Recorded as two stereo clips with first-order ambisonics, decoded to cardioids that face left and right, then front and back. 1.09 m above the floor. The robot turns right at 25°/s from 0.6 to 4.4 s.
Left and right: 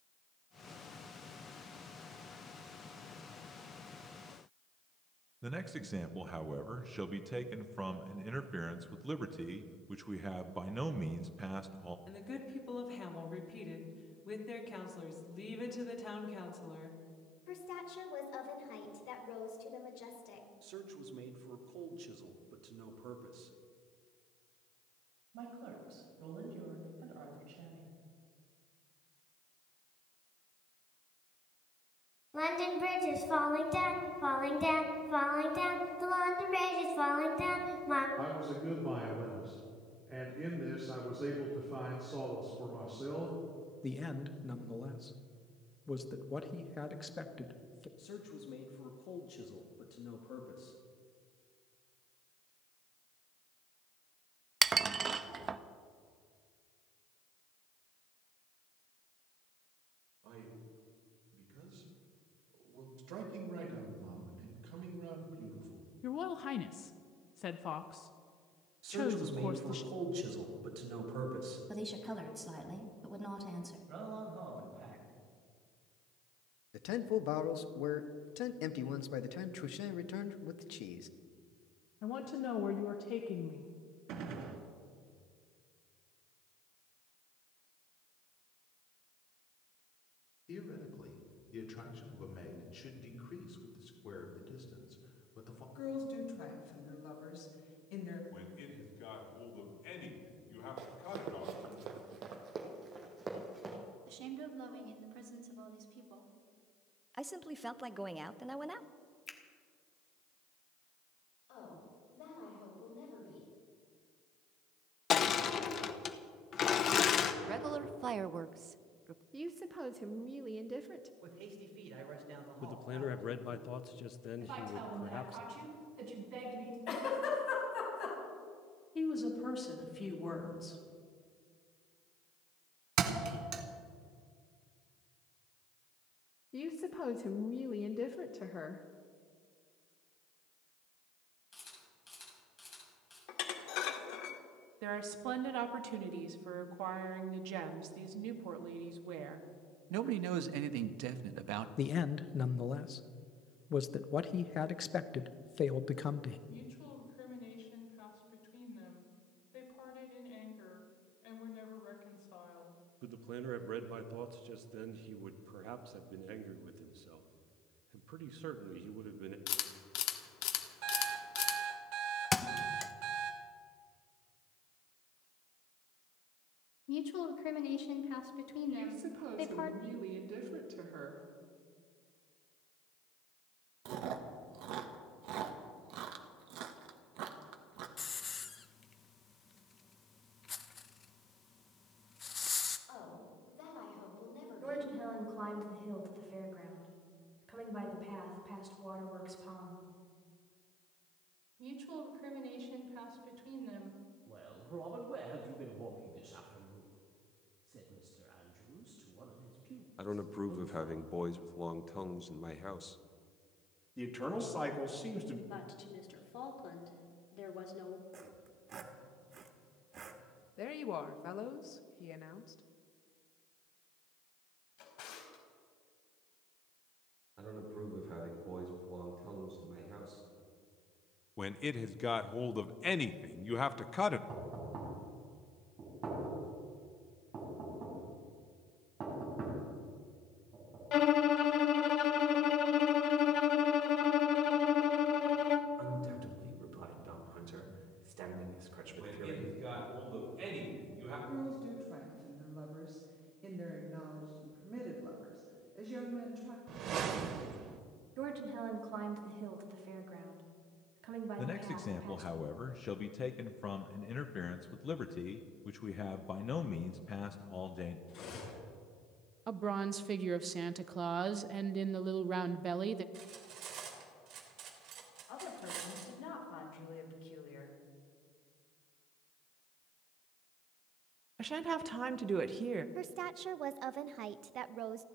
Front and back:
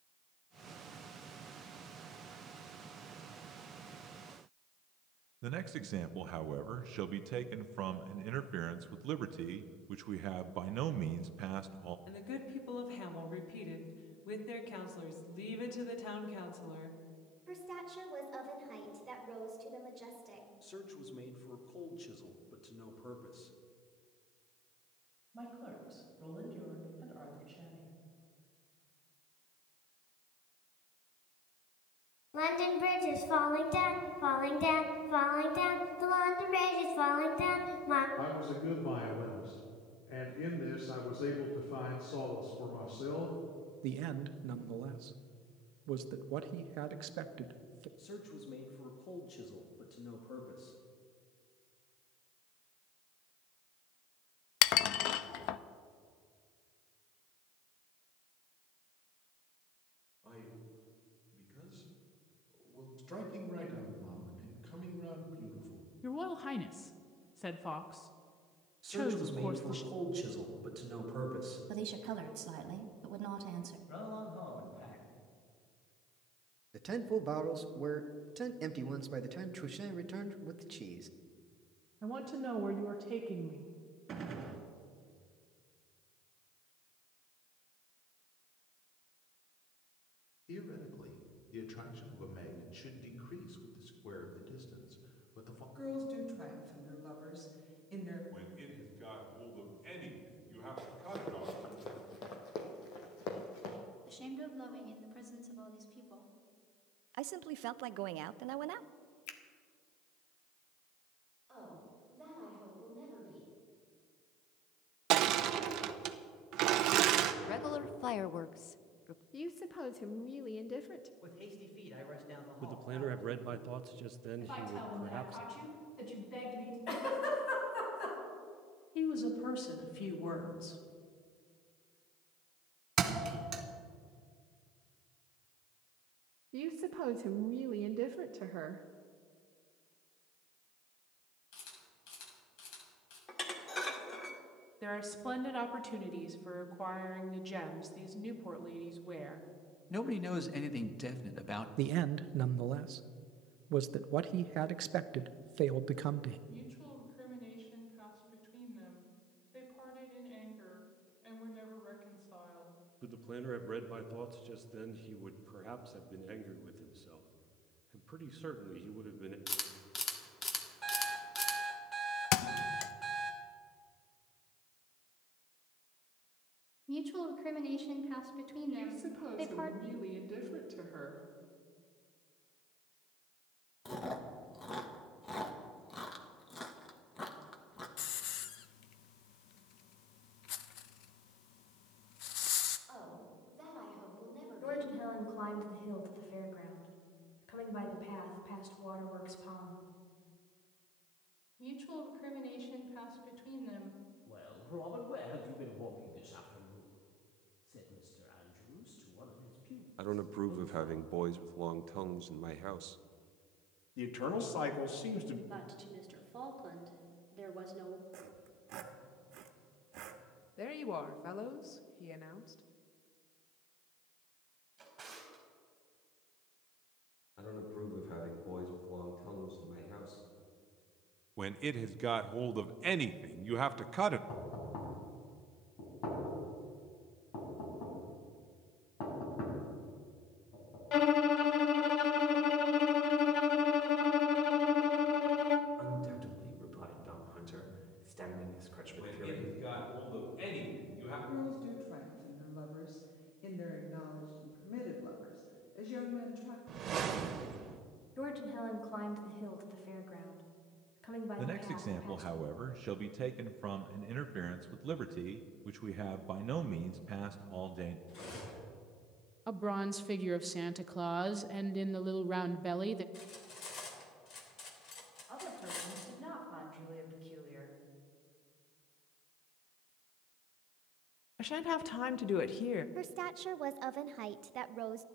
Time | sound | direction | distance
5.4 | a man speaking | 170° right | 0.7 m
12.1 | a woman speaking | 20° left | 2.5 m
17.5 | a woman speaking | 105° left | 4.5 m
20.6 | a man speaking | 65° right | 2 m
25.3 | a woman speaking | 95° right | 7 m
32.3 | singing | 5° left | 1.8 m
38.2 | a man speaking | 15° right | 3 m
43.8 | a man speaking | 170° left | 1.2 m
48.0 | a man speaking | 50° left | 1.8 m
54.6 | dishes clattering | 25° right | 0.5 m
60.2 | a man speaking | 80° right | 5.5 m
63.0 | a man speaking | 80° right | 5.5 m
66.0 | a woman speaking | 70° left | 0.6 m
68.8 | a man speaking | 110° right | 3.5 m
71.7 | a woman speaking | 175° right | 1.7 m
73.9 | a man speaking | 40° right | 5.5 m
76.7 | a man speaking | 110° left | 1.2 m
82.0 | a woman speaking | 115° left | 1.2 m
84.1 | a gunshot | 115° right | 2 m
90.5 | a man speaking | 35° left | 3.5 m
95.8 | a woman speaking | 80° left | 6 m
98.3 | a man speaking | 90° left | 5.5 m
100.8 | running footsteps | 100° right | 2.5 m
104.1 | a woman speaking | 80° right | 2.5 m
107.1 | a woman speaking | 175° right | 0.6 m
109.3 | a finger snap | 15° left | 1.5 m
111.5 | a woman speaking | 90° left | 5.5 m
115.1 | crushing | 145° left | 1.0 m
117.4 | a woman speaking | 35° right | 0.5 m
119.3 | a woman speaking | 35° right | 0.6 m
121.2 | a man speaking | 65° right | 3.5 m
122.6 | a man speaking | 140° left | 0.8 m
124.4 | a woman speaking | 55° right | 8 m
126.9 | a giggle | 45° left | 5 m
128.9 | a woman speaking | 15° left | 3 m
133.0 | a thud | 120° right | 1.8 m
136.5 | a woman speaking | 160° left | 0.9 m
141.5 | a camera shutter | 10° left | 7.5 m
143.3 | dishes clattering | 70° left | 1.9 m
144.8 | a woman speaking | 90° right | 1.7 m
149.9 | a man speaking | 80° right | 1.0 m
151.8 | a man speaking | 145° left | 0.7 m
156.5 | a woman speaking | 75° left | 4 m
163.0 | a man speaking | 110° right | 1.4 m
169.5 | a camera shutter | 70° left | 1.5 m
170.8 | an alarm clock | 95° right | 2 m
172.3 | a thud | 15° left | 0.6 m
176.9 | a woman speaking | 90° left | 2 m
178.7 | a woman speaking | 105° right | 2.5 m
183.8 | chewing | 70° right | 1.4 m
188.0 | a hiss | 20° left | 0.8 m
192.9 | a woman speaking | 90° left | 6.5 m
194.6 | a woman speaking | 15° right | 4 m
201.6 | a woman speaking | 50° right | 3.5 m
204.3 | a man speaking | 35° right | 2 m
210.0 | a man speaking | 170° left | 0.7 m
214.0 | a man speaking | straight ahead | 2.0 m
215.5 | a woman speaking | 115° left | 2.5 m
218.1 | sawing | 145° right | 1.4 m
220.6 | a woman speaking | 50° left | 1.1 m
224.8 | a drawer | 110° left | 4 m
227.4 | a man speaking | 35° right | 3 m
231.4 | a man speaking | 145° left | 0.5 m
234.3 | knocking | 35° right | 5 m
240.9 | a violin | 45° left | 1.1 m
245.8 | a man speaking | 85° right | 4 m
249.0 | a man speaking | 40° right | 5.5 m
251.3 | a woman speaking | 20° right | 2.5 m
256.7 | a whoosh | 125° right | 1.3 m
258.2 | a woman speaking | 65° right | 3 m
261.4 | a man speaking | 140° left | 0.7 m
268.1 | cutlery clinking | 45° left | 8 m
269.5 | a woman speaking | 110° right | 0.5 m
273.1 | cutlery clinking | 50° right | 3 m
275.3 | a woman speaking | 80° left | 4.5 m
281.4 | a woman speaking | 30° right | 0.8 m
282.9 | a woman speaking | 135° right | 0.6 m